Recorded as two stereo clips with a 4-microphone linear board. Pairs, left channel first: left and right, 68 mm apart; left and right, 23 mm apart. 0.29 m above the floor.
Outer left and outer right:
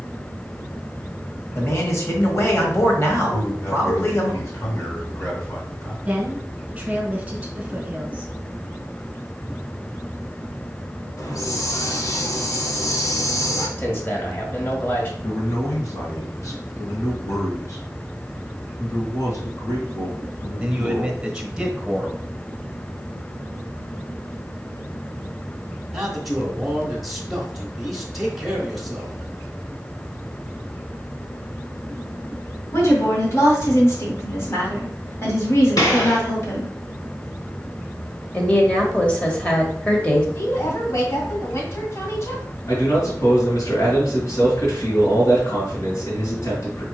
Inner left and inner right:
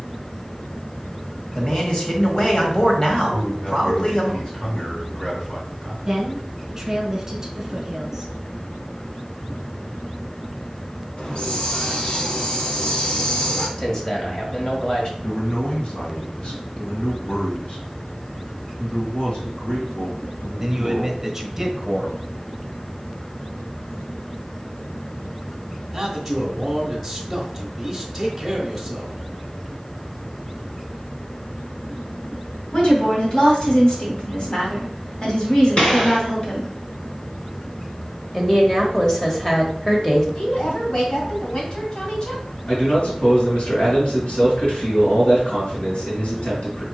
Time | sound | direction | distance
1.6 | a man speaking | 40° left (ahead or behind) | 1.5 m
3.3 | a man speaking | 45° left (ahead or behind) | 2.5 m
6.0 | a woman speaking | 20° right (ahead or behind) | 1.3 m
11.2 | a hiss | 55° left (ahead or behind) | 1.0 m
13.8 | a man speaking | 30° left (ahead or behind) | 1.3 m
15.2 | a man speaking | 55° left (ahead or behind) | 2.5 m
20.6 | a man speaking | 10° right (ahead or behind) | 1.2 m
25.9 | a man speaking | centre (ahead or behind) | 1.2 m
32.7 | a woman speaking | 40° left (ahead or behind) | 2 m
35.8 | a gunshot | 65° left (ahead or behind) | 2.5 m
38.3 | a woman speaking | 20° left (ahead or behind) | 1.1 m
40.4 | a woman speaking | 40° left (ahead or behind) | 1.9 m
42.7 | a man speaking | 55° left (ahead or behind) | 2.5 m